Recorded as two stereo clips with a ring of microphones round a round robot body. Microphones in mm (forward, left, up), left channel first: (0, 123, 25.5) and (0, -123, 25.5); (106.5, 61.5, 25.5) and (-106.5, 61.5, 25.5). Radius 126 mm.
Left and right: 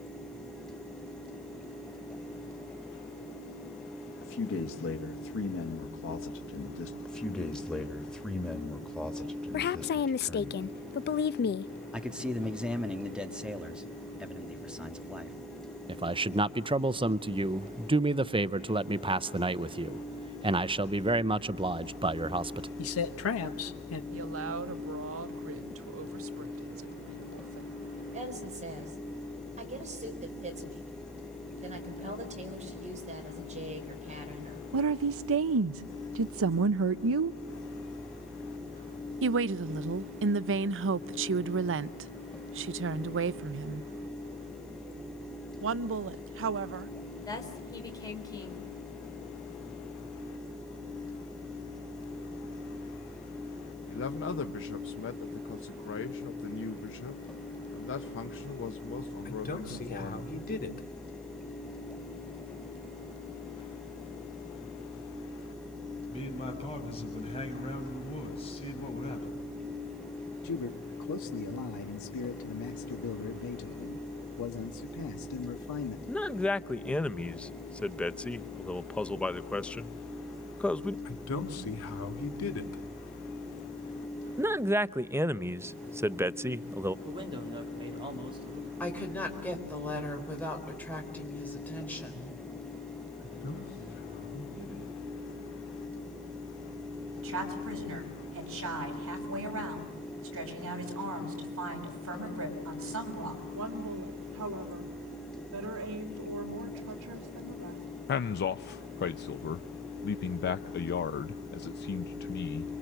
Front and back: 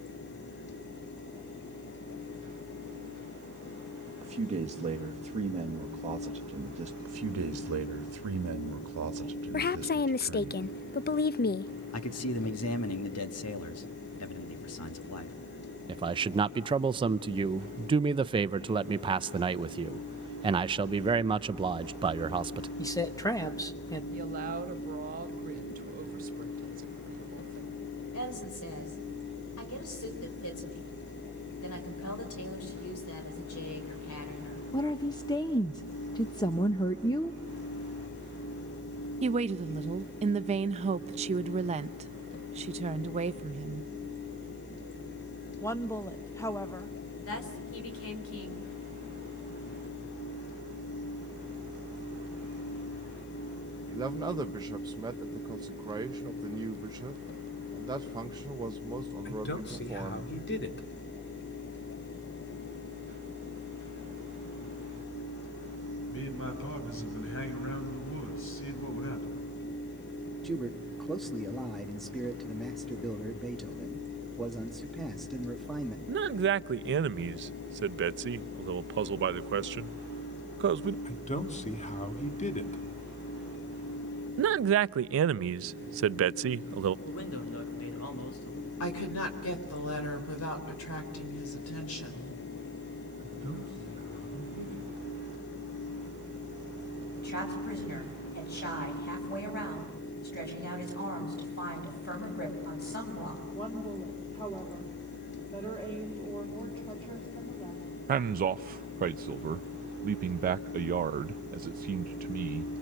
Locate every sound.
4.2 s a man speaking: 125° left, 1.5 m
7.0 s a man speaking: 175° left, 1.2 m
9.5 s a woman speaking: 45° left, 0.5 m
11.9 s a man speaking: 5° right, 1.4 m
15.9 s a man speaking: 140° right, 0.5 m
22.8 s a man speaking: 75° left, 1.3 m
24.1 s a woman speaking: 125° right, 1.4 m
28.1 s a woman speaking: 25° right, 4.5 m
34.7 s a woman speaking: 70° right, 0.6 m
39.2 s a woman speaking: 120° right, 0.6 m
45.6 s a woman speaking: 75° right, 0.6 m
47.2 s a woman speaking: 15° left, 4 m
53.9 s a man speaking: 110° left, 0.9 m
59.2 s a man speaking: 35° left, 3 m
66.1 s a man speaking: 20° left, 6.5 m
70.4 s a man speaking: 90° left, 1.6 m
76.1 s a man speaking: 175° left, 0.7 m
81.0 s a man speaking: 60° left, 1.8 m
84.4 s a man speaking: 170° right, 0.5 m
87.0 s a man speaking: 20° right, 2.5 m
88.8 s a woman speaking: 5° left, 4.5 m
93.2 s a man speaking: 40° left, 7.5 m
97.2 s a woman speaking: 55° right, 6.5 m
103.5 s a woman speaking: 70° right, 2.5 m
108.1 s a man speaking: 135° left, 0.5 m